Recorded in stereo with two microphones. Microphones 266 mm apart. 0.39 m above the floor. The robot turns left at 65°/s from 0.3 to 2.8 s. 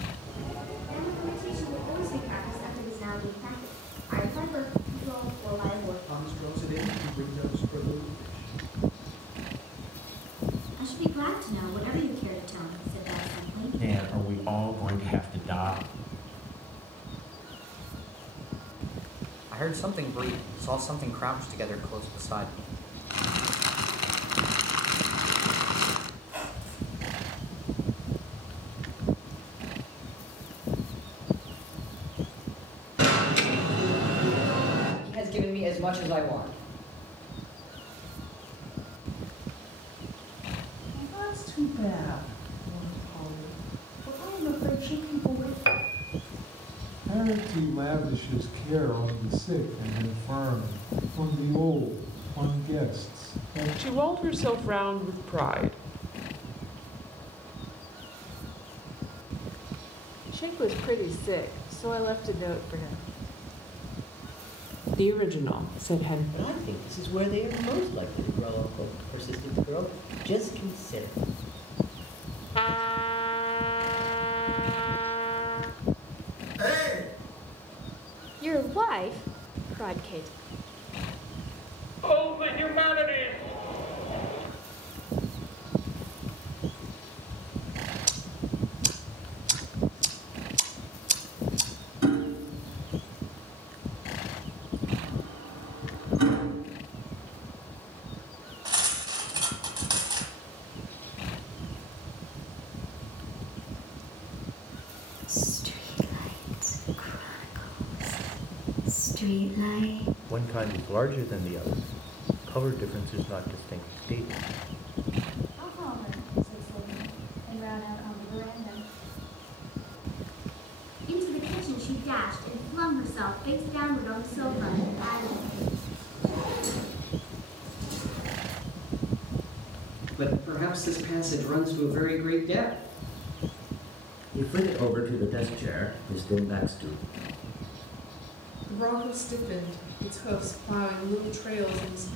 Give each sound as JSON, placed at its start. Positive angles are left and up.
{"t": 0.9, "sound": "a woman speaking", "azimuth_deg": -50, "distance_m": 3.5}
{"t": 6.1, "sound": "a man speaking", "side_deg": 45, "distance_m": 6.5}
{"t": 10.8, "sound": "a woman speaking", "side_deg": -65, "distance_m": 3.0}
{"t": 13.8, "sound": "a man speaking", "side_deg": 0, "distance_m": 2.5}
{"t": 19.5, "sound": "a man speaking", "side_deg": -10, "distance_m": 1.4}
{"t": 23.1, "sound": "crumpling", "side_deg": 75, "distance_m": 0.6}
{"t": 26.2, "sound": "a squeak", "side_deg": -5, "distance_m": 2.0}
{"t": 33.0, "sound": "an alarm", "side_deg": -60, "distance_m": 2.5}
{"t": 35.0, "sound": "a man speaking", "side_deg": 0, "distance_m": 7.0}
{"t": 40.9, "sound": "a woman speaking", "side_deg": 15, "distance_m": 2.0}
{"t": 45.7, "sound": "a piano", "side_deg": 50, "distance_m": 1.5}
{"t": 47.1, "sound": "a man speaking", "side_deg": -15, "distance_m": 2.5}
{"t": 53.8, "sound": "a woman speaking", "side_deg": 0, "distance_m": 1.0}
{"t": 60.3, "sound": "a woman speaking", "side_deg": 15, "distance_m": 0.9}
{"t": 65.0, "sound": "a woman speaking", "side_deg": 20, "distance_m": 0.9}
{"t": 66.3, "sound": "a man speaking", "side_deg": 25, "distance_m": 1.9}
{"t": 72.5, "sound": "a trumpet", "side_deg": 20, "distance_m": 0.6}
{"t": 76.6, "sound": "a shout", "side_deg": 60, "distance_m": 5.0}
{"t": 78.4, "sound": "a woman speaking", "side_deg": 0, "distance_m": 0.8}
{"t": 82.0, "sound": "a shout", "side_deg": 25, "distance_m": 1.7}
{"t": 88.1, "sound": "ticking", "side_deg": -30, "distance_m": 1.0}
{"t": 92.0, "sound": "hammering", "side_deg": -85, "distance_m": 1.0}
{"t": 98.7, "sound": "cutlery clinking", "side_deg": -15, "distance_m": 1.5}
{"t": 105.3, "sound": "whispering", "side_deg": 65, "distance_m": 2.5}
{"t": 110.3, "sound": "a man speaking", "side_deg": 5, "distance_m": 1.0}
{"t": 115.6, "sound": "a woman speaking", "side_deg": 10, "distance_m": 3.5}
{"t": 121.1, "sound": "a woman speaking", "side_deg": 65, "distance_m": 3.5}
{"t": 124.3, "sound": "a zipper", "side_deg": -20, "distance_m": 4.5}
{"t": 130.2, "sound": "a man speaking", "side_deg": 50, "distance_m": 4.5}
{"t": 134.3, "sound": "a man speaking", "side_deg": 5, "distance_m": 4.0}
{"t": 138.7, "sound": "a woman speaking", "side_deg": 40, "distance_m": 2.0}